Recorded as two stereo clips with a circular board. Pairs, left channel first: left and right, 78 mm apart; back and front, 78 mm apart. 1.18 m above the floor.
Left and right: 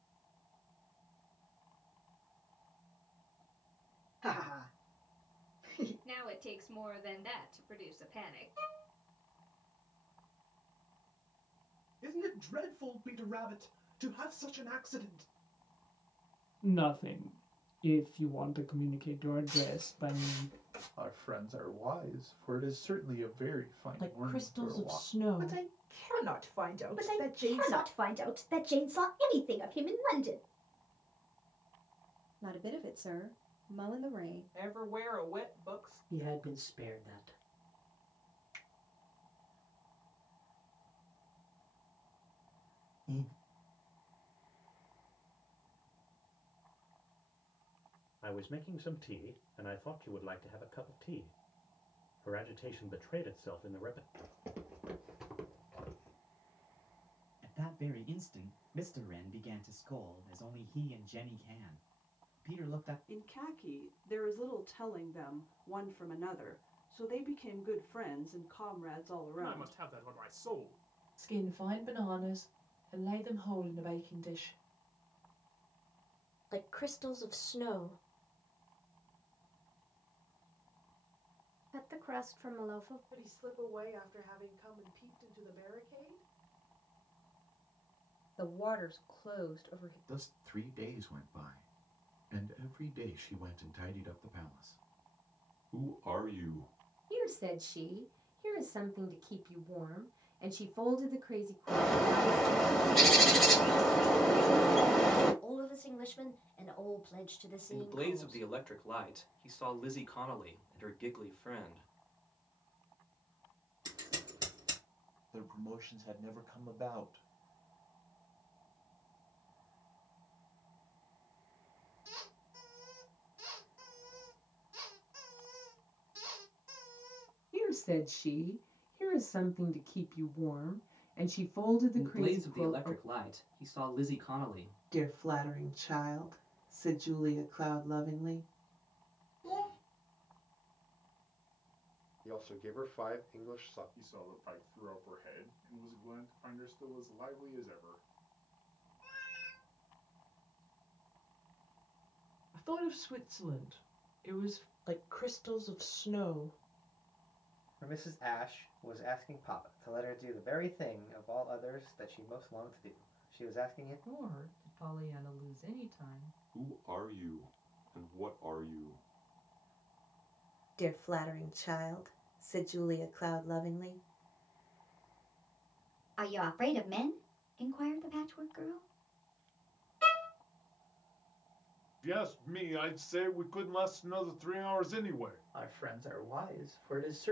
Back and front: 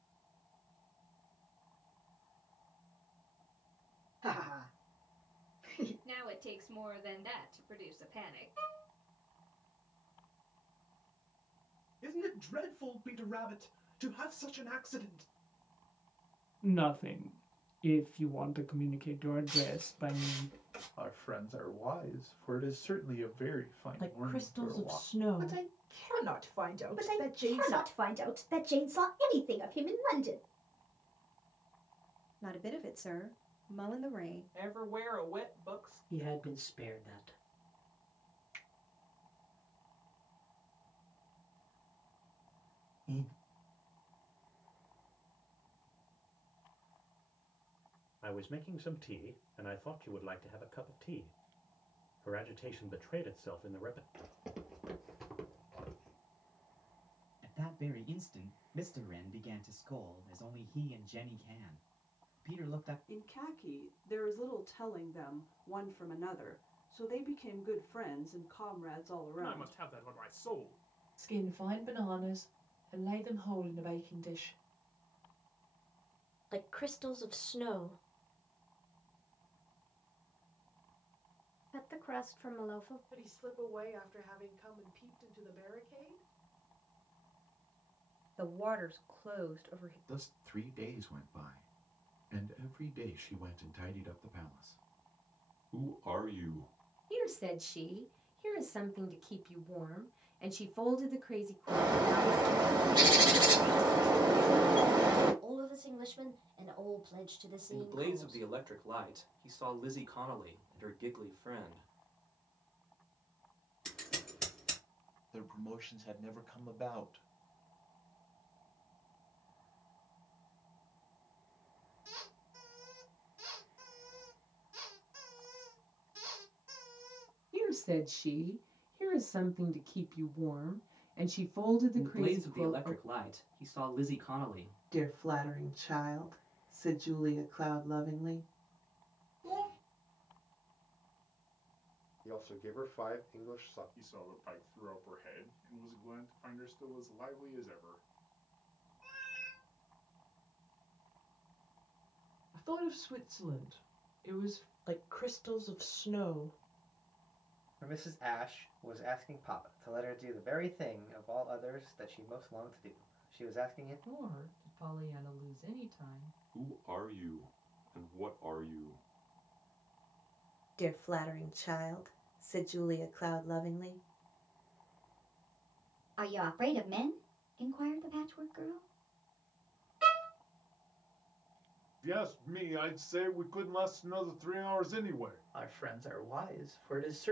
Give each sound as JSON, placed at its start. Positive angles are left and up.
{"t": 4.2, "sound": "laughter", "azimuth_deg": -10, "distance_m": 1.0}
{"t": 6.0, "sound": "a woman speaking", "azimuth_deg": -20, "distance_m": 1.1}
{"t": 8.6, "sound": "a violin", "azimuth_deg": -115, "distance_m": 1.0}
{"t": 12.0, "sound": "a man speaking", "azimuth_deg": -105, "distance_m": 1.1}
{"t": 16.6, "sound": "a woman speaking", "azimuth_deg": 105, "distance_m": 0.6}
{"t": 19.5, "sound": "a splash", "azimuth_deg": -75, "distance_m": 1.3}
{"t": 21.0, "sound": "a man speaking", "azimuth_deg": -120, "distance_m": 0.9}
{"t": 24.0, "sound": "a woman speaking", "azimuth_deg": 125, "distance_m": 0.8}
{"t": 25.4, "sound": "a woman speaking", "azimuth_deg": -40, "distance_m": 1.1}
{"t": 27.0, "sound": "a woman speaking", "azimuth_deg": -35, "distance_m": 0.7}
{"t": 32.4, "sound": "a woman speaking", "azimuth_deg": -95, "distance_m": 0.6}
{"t": 34.5, "sound": "a woman speaking", "azimuth_deg": -50, "distance_m": 1.4}
{"t": 36.1, "sound": "a man speaking", "azimuth_deg": -110, "distance_m": 1.6}
{"t": 38.5, "sound": "a finger snap", "azimuth_deg": -60, "distance_m": 1.7}
{"t": 43.1, "sound": "breathing", "azimuth_deg": -65, "distance_m": 1.7}
{"t": 48.2, "sound": "a man speaking", "azimuth_deg": 120, "distance_m": 0.6}
{"t": 54.1, "sound": "footsteps", "azimuth_deg": -75, "distance_m": 1.5}
{"t": 57.4, "sound": "a man speaking", "azimuth_deg": -35, "distance_m": 1.2}
{"t": 63.1, "sound": "a woman speaking", "azimuth_deg": 145, "distance_m": 0.8}
{"t": 69.4, "sound": "a man speaking", "azimuth_deg": -120, "distance_m": 0.6}
{"t": 71.2, "sound": "a woman speaking", "azimuth_deg": -45, "distance_m": 1.4}
{"t": 76.5, "sound": "a woman speaking", "azimuth_deg": 110, "distance_m": 0.6}
{"t": 81.7, "sound": "a woman speaking", "azimuth_deg": -125, "distance_m": 0.6}
{"t": 83.1, "sound": "a woman speaking", "azimuth_deg": -80, "distance_m": 1.4}
{"t": 88.4, "sound": "a woman speaking", "azimuth_deg": 70, "distance_m": 0.5}
{"t": 90.1, "sound": "a man speaking", "azimuth_deg": -50, "distance_m": 1.6}
{"t": 95.7, "sound": "a man speaking", "azimuth_deg": -30, "distance_m": 1.0}
{"t": 97.1, "sound": "a woman speaking", "azimuth_deg": -85, "distance_m": 1.0}
{"t": 101.7, "sound": "a bird", "azimuth_deg": 5, "distance_m": 1.2}
{"t": 105.4, "sound": "a woman speaking", "azimuth_deg": 20, "distance_m": 1.0}
{"t": 107.7, "sound": "a man speaking", "azimuth_deg": 10, "distance_m": 1.0}
{"t": 113.8, "sound": "scissors", "azimuth_deg": -100, "distance_m": 1.5}
{"t": 115.3, "sound": "a man speaking", "azimuth_deg": -90, "distance_m": 0.7}
{"t": 122.0, "sound": "a squeak", "azimuth_deg": -45, "distance_m": 1.5}
{"t": 127.5, "sound": "a woman speaking", "azimuth_deg": 35, "distance_m": 0.9}
{"t": 131.9, "sound": "a man speaking", "azimuth_deg": -50, "distance_m": 1.5}
{"t": 134.9, "sound": "a woman speaking", "azimuth_deg": -55, "distance_m": 1.2}
{"t": 139.4, "sound": "a child speaking", "azimuth_deg": 25, "distance_m": 0.7}
{"t": 142.2, "sound": "a man speaking", "azimuth_deg": 155, "distance_m": 0.6}
{"t": 143.9, "sound": "a man speaking", "azimuth_deg": -90, "distance_m": 1.5}
{"t": 149.0, "sound": "a cat meowing", "azimuth_deg": 110, "distance_m": 1.0}
{"t": 152.5, "sound": "a woman speaking", "azimuth_deg": -25, "distance_m": 1.1}
{"t": 154.9, "sound": "a woman speaking", "azimuth_deg": 130, "distance_m": 0.6}
{"t": 157.8, "sound": "a man speaking", "azimuth_deg": 80, "distance_m": 0.7}
{"t": 164.1, "sound": "a woman speaking", "azimuth_deg": -30, "distance_m": 1.1}
{"t": 166.5, "sound": "a man speaking", "azimuth_deg": -65, "distance_m": 1.0}
{"t": 170.8, "sound": "a woman speaking", "azimuth_deg": 130, "distance_m": 0.6}
{"t": 176.2, "sound": "a woman speaking", "azimuth_deg": 0, "distance_m": 1.1}
{"t": 180.0, "sound": "a violin", "azimuth_deg": 50, "distance_m": 0.9}
{"t": 182.0, "sound": "a man speaking", "azimuth_deg": 0, "distance_m": 0.8}
{"t": 185.5, "sound": "a man speaking", "azimuth_deg": -90, "distance_m": 1.3}